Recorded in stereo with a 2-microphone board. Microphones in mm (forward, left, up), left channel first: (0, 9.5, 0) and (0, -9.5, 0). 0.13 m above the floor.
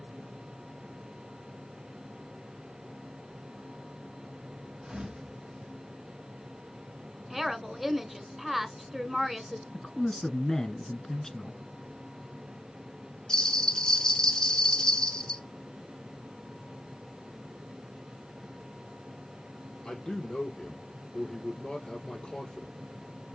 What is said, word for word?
Terrible images passed through Marius's... The coolness of men is intentional. I do know him, or he would not have my confidence.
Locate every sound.
4.8 s a thud: 45° right (ahead or behind), 1.4 m
7.3 s a woman speaking: 15° right (ahead or behind), 1.1 m
9.7 s a man speaking: 30° left (ahead or behind), 1.4 m
13.3 s a bell: 45° left (ahead or behind), 2 m
19.8 s a man speaking: 55° left (ahead or behind), 2 m